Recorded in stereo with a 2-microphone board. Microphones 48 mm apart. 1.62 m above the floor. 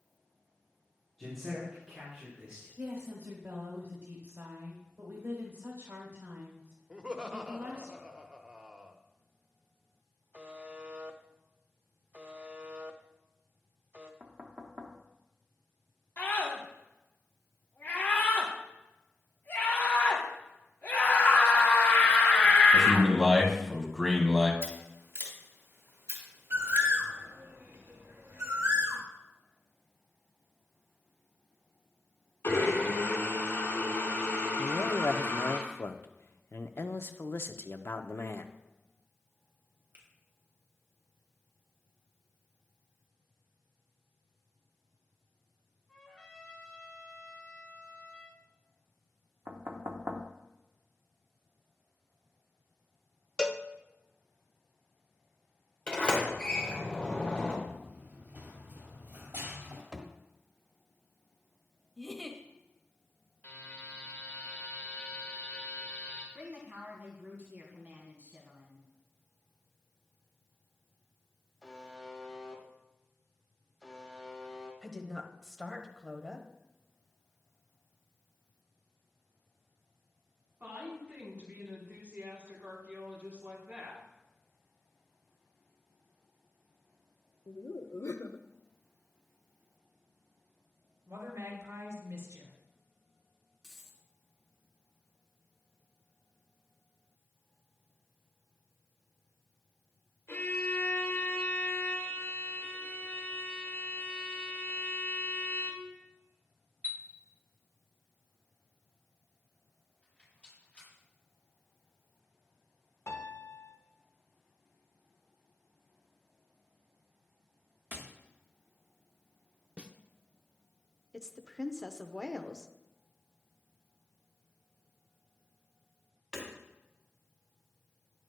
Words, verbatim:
Jinsek captured this. Yes, answered Bella with a deep sigh, but we live in such hard times. Human life of green light. And an endless felicity about the man. Bring the cowardly brute here, Commandant Sibilin. I did not start, Clodagh. Fine thing to be an enthusiastic archaeologist like that. Mother Magpie's mischief. It's the Princess of Wales.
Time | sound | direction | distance
1.2 | a man speaking | 5° left (ahead or behind) | 4 m
2.8 | a woman speaking | 70° right (ahead or behind) | 1.4 m
6.9 | laughter | 20° right (ahead or behind) | 0.9 m
10.3 | a buzzer | 35° right (ahead or behind) | 0.8 m
14.2 | knocking | 35° right (ahead or behind) | 1.1 m
16.2 | a scream | 50° left (ahead or behind) | 2.5 m
22.7 | a man speaking | centre (ahead or behind) | 1.9 m
24.6 | scissors | 65° right (ahead or behind) | 2.5 m
26.5 | a bird | 65° right (ahead or behind) | 1.2 m
32.4 | a blender | 60° left (ahead or behind) | 3 m
34.6 | a man speaking | 55° left (ahead or behind) | 0.6 m
39.9 | a finger snap | 45° right (ahead or behind) | 1.4 m
45.9 | a trumpet | 25° left (ahead or behind) | 2.5 m
49.5 | knocking | 45° right (ahead or behind) | 0.8 m
53.4 | a cowbell | 20° left (ahead or behind) | 0.5 m
55.9 | a sliding door | 25° left (ahead or behind) | 3 m
57.6 | running footsteps | 35° right (ahead or behind) | 1.9 m
59.9 | a thud | 15° right (ahead or behind) | 1.2 m
62.0 | a giggle | centre (ahead or behind) | 1.2 m
63.4 | a buzzer | 45° left (ahead or behind) | 2 m
66.3 | a woman speaking | 40° right (ahead or behind) | 1.8 m
71.6 | a buzzer | 15° left (ahead or behind) | 1.9 m
74.8 | a woman speaking | 5° left (ahead or behind) | 1.0 m
80.6 | a woman speaking | 35° right (ahead or behind) | 4 m
87.5 | laughter | 75° left (ahead or behind) | 0.6 m
91.1 | a woman speaking | 80° right | 3.5 m
93.6 | a dropped coin | 5° left (ahead or behind) | 2.5 m
100.3 | a violin | 55° left (ahead or behind) | 1.2 m
106.8 | a chime | 45° right (ahead or behind) | 0.7 m
110.0 | a rattle | 25° left (ahead or behind) | 4.5 m
113.1 | a piano | 60° left (ahead or behind) | 0.8 m
117.9 | tapping | 45° right (ahead or behind) | 1.1 m
119.8 | a snare drum | 25° right (ahead or behind) | 0.6 m
121.1 | a woman speaking | 15° left (ahead or behind) | 0.7 m
126.3 | hammering | 10° right (ahead or behind) | 3.5 m